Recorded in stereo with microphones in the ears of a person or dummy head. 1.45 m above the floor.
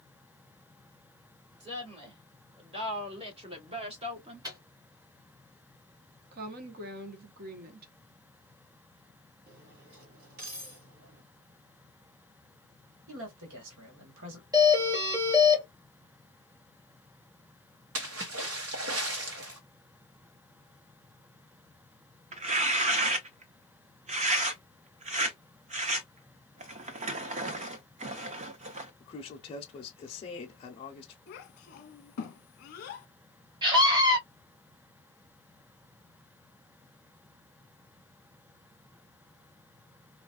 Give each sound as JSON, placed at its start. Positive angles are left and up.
{"t": 1.6, "sound": "a woman speaking", "side_deg": -25, "distance_m": 2.5}
{"t": 4.4, "sound": "a microwave", "side_deg": -15, "distance_m": 2.0}
{"t": 6.3, "sound": "a woman speaking", "side_deg": -45, "distance_m": 0.9}
{"t": 9.5, "sound": "cutlery clinking", "side_deg": -50, "distance_m": 2.5}
{"t": 13.1, "sound": "a man speaking", "side_deg": -70, "distance_m": 1.6}
{"t": 14.5, "sound": "a doorbell", "side_deg": -15, "distance_m": 1.6}
{"t": 17.9, "sound": "a splash", "side_deg": -75, "distance_m": 1.0}
{"t": 22.3, "sound": "tearing paper", "side_deg": -40, "distance_m": 0.7}
{"t": 29.0, "sound": "a man speaking", "side_deg": 25, "distance_m": 0.7}
{"t": 31.3, "sound": "a child speaking", "side_deg": 45, "distance_m": 1.1}
{"t": 33.6, "sound": "a scream", "side_deg": -25, "distance_m": 0.6}